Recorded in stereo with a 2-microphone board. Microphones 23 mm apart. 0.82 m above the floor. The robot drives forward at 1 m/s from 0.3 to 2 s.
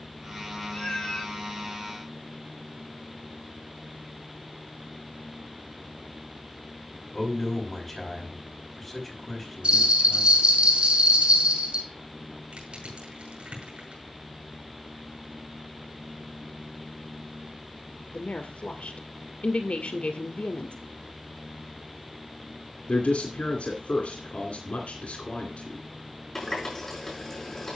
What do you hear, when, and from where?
0.7 s a cat meowing: 45° left (ahead or behind), 0.8 m; by 1.3 s 30° left (ahead or behind), 1.1 m
7.1 s a man speaking: 10° left (ahead or behind), 4.5 m
9.6 s a bell: 55° right (ahead or behind), 3 m
12.5 s crushing: 50° right (ahead or behind), 5.5 m
18.1 s a woman speaking: 75° left (ahead or behind), 2 m
22.9 s a man speaking: 75° left (ahead or behind), 2.5 m
26.4 s a running tap: 20° left (ahead or behind), 5.5 m